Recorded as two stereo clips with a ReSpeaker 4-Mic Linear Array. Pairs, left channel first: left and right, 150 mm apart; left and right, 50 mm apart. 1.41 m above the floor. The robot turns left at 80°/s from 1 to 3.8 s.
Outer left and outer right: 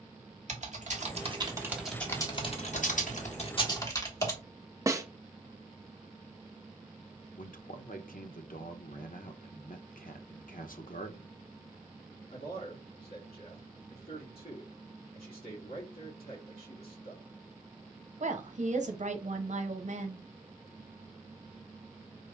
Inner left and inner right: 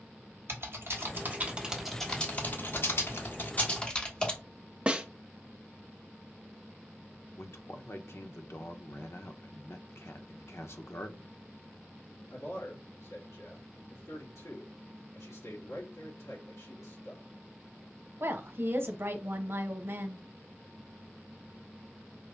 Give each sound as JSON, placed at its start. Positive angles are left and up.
{"t": 0.5, "sound": "typing on a keyboard", "side_deg": -50, "distance_m": 1.4}
{"t": 4.9, "sound": "a snare drum", "side_deg": -20, "distance_m": 0.7}
{"t": 7.4, "sound": "a man speaking", "side_deg": 65, "distance_m": 0.9}
{"t": 12.3, "sound": "a man speaking", "side_deg": 80, "distance_m": 3.0}
{"t": 18.2, "sound": "a woman speaking", "side_deg": -50, "distance_m": 0.9}